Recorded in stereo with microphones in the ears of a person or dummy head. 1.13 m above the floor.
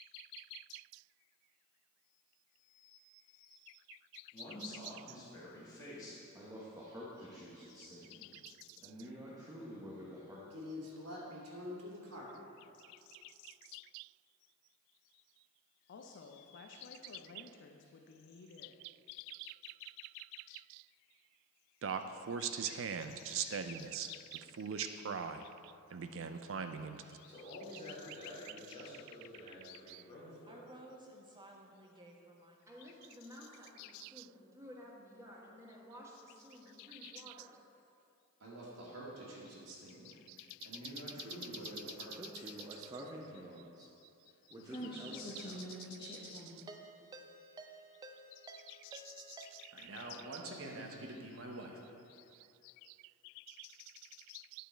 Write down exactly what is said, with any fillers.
One saw his very face. I left the heart to choose its theme, and knew not truly whether the heart to lose glut returned to the cart. Also, flashlights or lanterns would be needed. Doc forced his hand to steadiness with foolish pride and began climbing into the... I rose and silently gave her my... I lifted the mouse out of the spoon and threw it out in the yard, and then I washed the spoon in three waters. I left the heart to choose its theme, and knew not truly whether the heart or two are starving humans. With the I now once again ask you to be my wife.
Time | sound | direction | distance
4.3 | a man speaking | 20° left (ahead or behind) | 2.5 m
6.3 | a man speaking | 15° right (ahead or behind) | 1.1 m
10.5 | a man speaking | 85° right | 2.5 m
15.9 | a woman speaking | 60° left (ahead or behind) | 0.6 m
21.8 | a man speaking | 65° right (ahead or behind) | 0.5 m
27.3 | a man speaking | 35° left (ahead or behind) | 3 m
30.5 | a woman speaking | 25° right (ahead or behind) | 0.9 m
32.7 | a woman speaking | 15° right (ahead or behind) | 1.7 m
38.4 | a man speaking | 80° right | 2.5 m
42.2 | a man speaking | 20° right (ahead or behind) | 0.6 m
44.6 | a woman speaking | 25° left (ahead or behind) | 1.2 m
46.7 | a ringtone | 20° right (ahead or behind) | 0.5 m
49.7 | a man speaking | 65° right (ahead or behind) | 1.1 m